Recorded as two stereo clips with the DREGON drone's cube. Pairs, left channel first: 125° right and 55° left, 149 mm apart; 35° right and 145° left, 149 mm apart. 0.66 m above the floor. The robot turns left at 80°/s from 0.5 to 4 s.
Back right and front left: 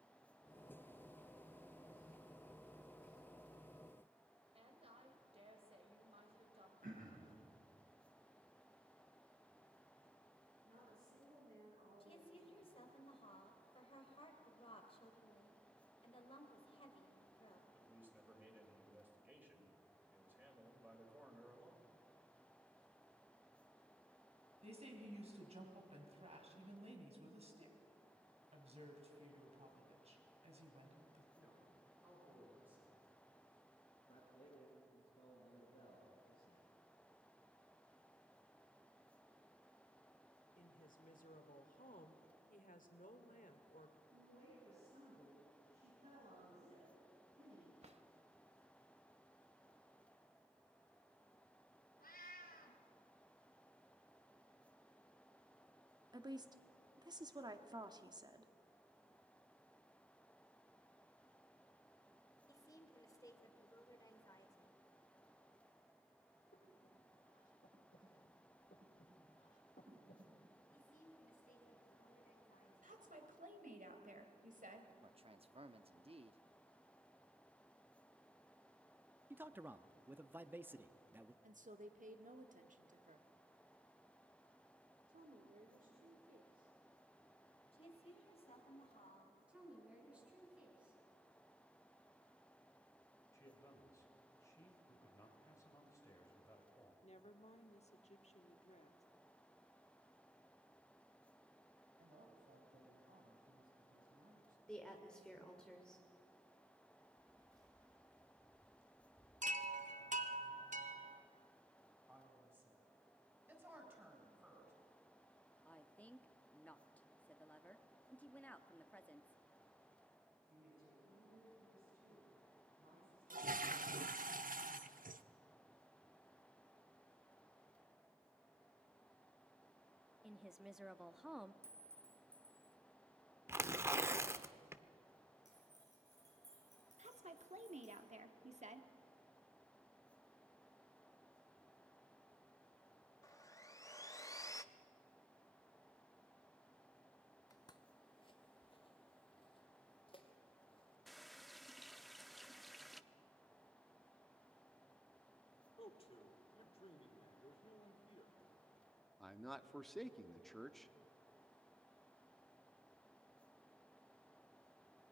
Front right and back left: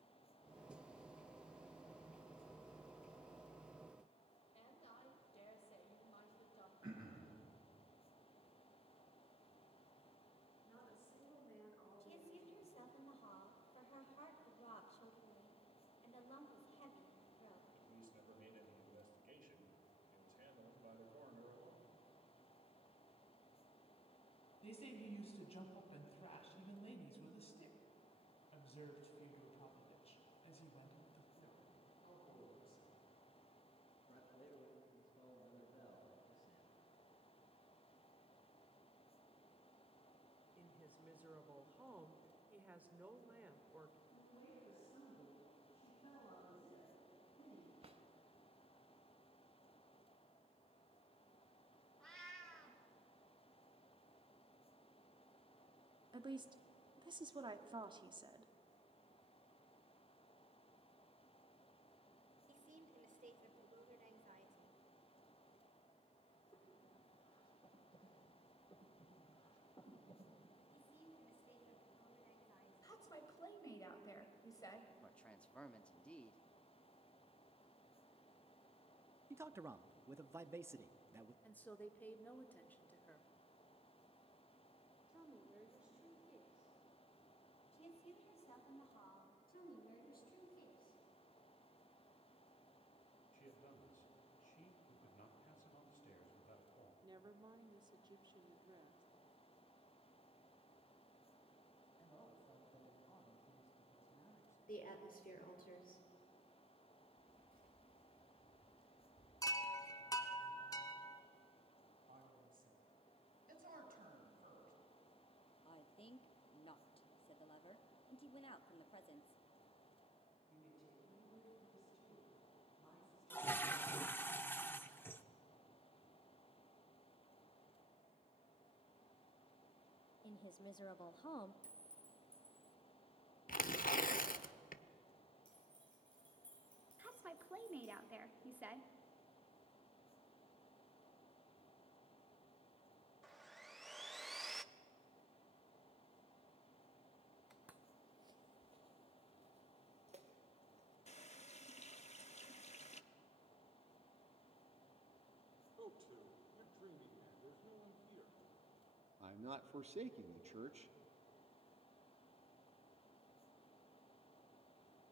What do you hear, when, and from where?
4.5 s a woman speaking: 10° left, 3 m
6.8 s throat clearing: 85° left, 6 m
10.6 s a woman speaking: 40° left, 9.5 m
12.0 s a woman speaking: 75° right, 2.5 m
17.7 s a man speaking: 135° left, 3 m
24.6 s a woman speaking: 10° left, 3.5 m
31.3 s a man speaking: 25° right, 9 m
34.1 s a man speaking: 70° right, 7 m
40.6 s a woman speaking: 135° right, 1.7 m
44.1 s a woman speaking: 15° left, 5 m
47.8 s a drawer: 100° left, 1.2 m
52.0 s a cat meowing: 120° right, 2.5 m
56.1 s a woman speaking: 105° left, 1.2 m
62.5 s a woman speaking: 170° left, 1.9 m
66.5 s breathing: 90° right, 7.5 m
70.7 s a woman speaking: 135° right, 3 m
72.8 s a woman speaking: 30° left, 2.5 m
75.0 s a man speaking: 45° left, 0.7 m
79.3 s a man speaking: 110° left, 0.5 m
81.4 s a woman speaking: 40° left, 1.2 m
85.1 s a woman speaking: 65° left, 1.8 m
87.7 s a woman speaking: 80° right, 4.5 m
89.5 s a woman speaking: 25° right, 6 m
93.3 s a man speaking: 55° right, 3 m
97.0 s a woman speaking: 160° right, 1.1 m
102.0 s a man speaking: 35° left, 3.5 m
104.7 s a woman speaking: 40° right, 1.9 m
107.2 s footsteps: 120° left, 3.5 m; by 109.3 s 130° left, 4.5 m
109.4 s a chime: 30° left, 1.1 m
112.1 s a woman speaking: 130° left, 4 m
115.7 s a woman speaking: 50° right, 0.8 m
120.5 s a woman speaking: 55° left, 7.5 m
123.3 s a toilet flushing: 40° left, 0.7 m
130.2 s a woman speaking: 30° right, 0.6 m
131.6 s a clink: 15° right, 1.2 m
133.5 s tearing paper: 15° right, 0.7 m
135.4 s keys jangling: 10° right, 9 m
137.0 s a woman speaking: 70° left, 1.2 m
143.2 s sawing: 125° right, 0.6 m
147.5 s footsteps: 130° right, 0.6 m; by 151.0 s straight behind, 2.5 m
151.1 s a running tap: 35° right, 0.7 m
155.8 s a man speaking: 165° right, 1.9 m
159.2 s a man speaking: 150° left, 0.8 m